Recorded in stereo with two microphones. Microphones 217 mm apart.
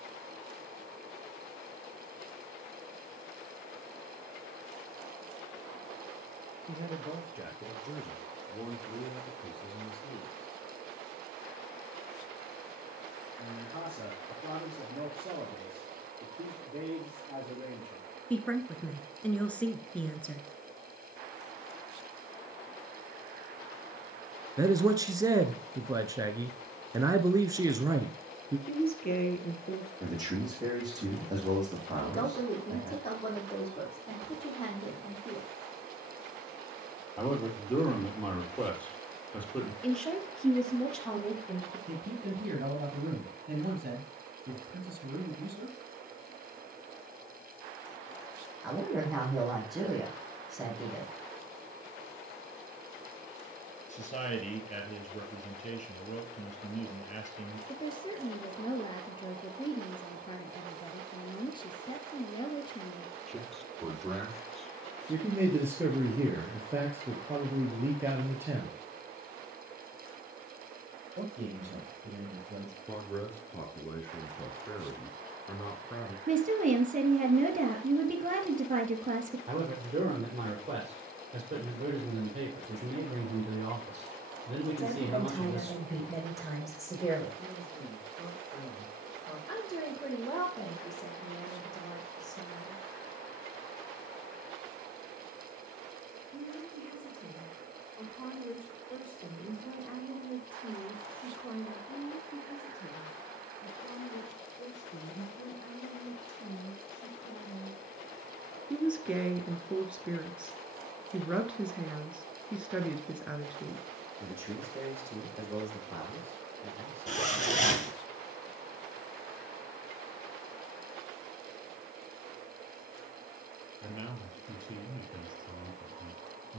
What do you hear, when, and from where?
6.7 s a man speaking: 25° right (ahead or behind), 2 m; by 10.5 s 30° left (ahead or behind), 4 m
13.4 s a man speaking: 25° right (ahead or behind), 4 m
18.3 s a woman speaking: 5° left (ahead or behind), 1.1 m
24.6 s a man speaking: 15° right (ahead or behind), 1.1 m
28.7 s a woman speaking: 45° left (ahead or behind), 2.5 m
30.0 s a man speaking: 20° right (ahead or behind), 5 m
31.9 s a woman speaking: 25° left (ahead or behind), 4 m
37.2 s a man speaking: 5° left (ahead or behind), 3 m
39.8 s a woman speaking: 5° left (ahead or behind), 2.5 m
41.9 s a man speaking: 45° right (ahead or behind), 3.5 m
48.6 s a woman speaking: centre (ahead or behind), 5.5 m
53.9 s a man speaking: 35° left (ahead or behind), 2.5 m
57.7 s a woman speaking: 20° left (ahead or behind), 1.8 m
63.3 s a man speaking: centre (ahead or behind), 3 m
65.1 s a man speaking: 10° right (ahead or behind), 2.0 m
71.2 s a man speaking: 35° right (ahead or behind), 4 m
72.9 s a man speaking: 10° left (ahead or behind), 1.5 m
76.3 s a woman speaking: 35° right (ahead or behind), 2 m
79.5 s a man speaking: 30° right (ahead or behind), 4.5 m
84.8 s a woman speaking: 15° left (ahead or behind), 5.5 m
87.4 s a man speaking: 10° right (ahead or behind), 5.5 m
89.5 s a woman speaking: 20° left (ahead or behind), 4 m
96.3 s a woman speaking: 5° left (ahead or behind), 6 m
101.9 s a woman speaking: 45° left (ahead or behind), 3 m
108.7 s a woman speaking: 5° right (ahead or behind), 1.1 m
114.2 s a man speaking: 10° right (ahead or behind), 4.5 m
117.1 s a zipper: 35° left (ahead or behind), 1.5 m
123.8 s a man speaking: 20° right (ahead or behind), 2.5 m